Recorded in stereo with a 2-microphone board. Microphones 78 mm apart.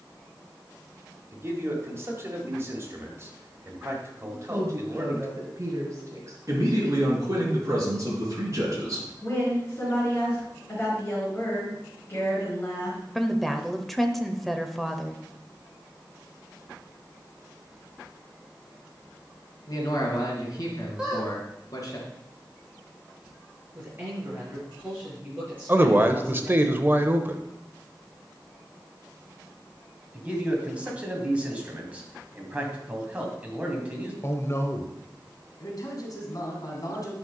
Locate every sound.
1.3 s a man speaking: 30° right (ahead or behind), 1.8 m
4.3 s a woman speaking: 40° right (ahead or behind), 1.7 m
6.5 s a man speaking: 40° right (ahead or behind), 5 m
9.2 s a woman speaking: 30° left (ahead or behind), 4.5 m
13.2 s a woman speaking: centre (ahead or behind), 0.9 m
19.7 s a man speaking: 50° left (ahead or behind), 3 m
21.0 s a squeak: 10° right (ahead or behind), 6 m
23.8 s a man speaking: 25° right (ahead or behind), 5.5 m
25.7 s a man speaking: 25° right (ahead or behind), 0.9 m
30.1 s a man speaking: 20° right (ahead or behind), 2.5 m
34.2 s a man speaking: 35° left (ahead or behind), 1.0 m
35.6 s a man speaking: 50° left (ahead or behind), 2.5 m